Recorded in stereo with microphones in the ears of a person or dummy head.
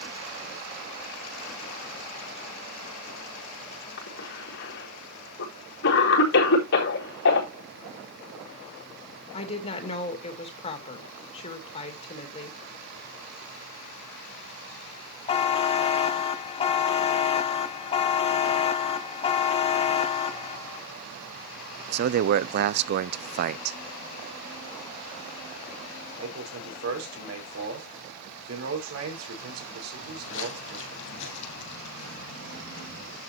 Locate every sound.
4.0 s a cough: 70° left (ahead or behind), 4.5 m
9.3 s a woman speaking: 40° left (ahead or behind), 2.5 m
15.3 s a buzzer: 35° left (ahead or behind), 0.7 m
21.9 s a man speaking: 50° right (ahead or behind), 0.5 m
26.2 s a man speaking: 85° right, 5.5 m
29.9 s footsteps: 65° left (ahead or behind), 3.5 m; by 33.2 s 60° left (ahead or behind), 5.5 m